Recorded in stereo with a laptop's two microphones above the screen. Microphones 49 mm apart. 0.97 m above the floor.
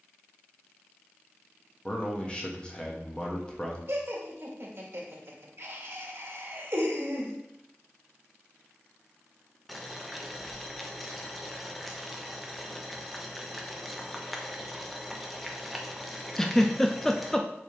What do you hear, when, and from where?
1.9 s a man speaking: 25° left (ahead or behind), 0.8 m
3.9 s laughter: 55° right (ahead or behind), 1.9 m
9.7 s boiling: centre (ahead or behind), 0.9 m
16.4 s a giggle: 5° left (ahead or behind), 0.7 m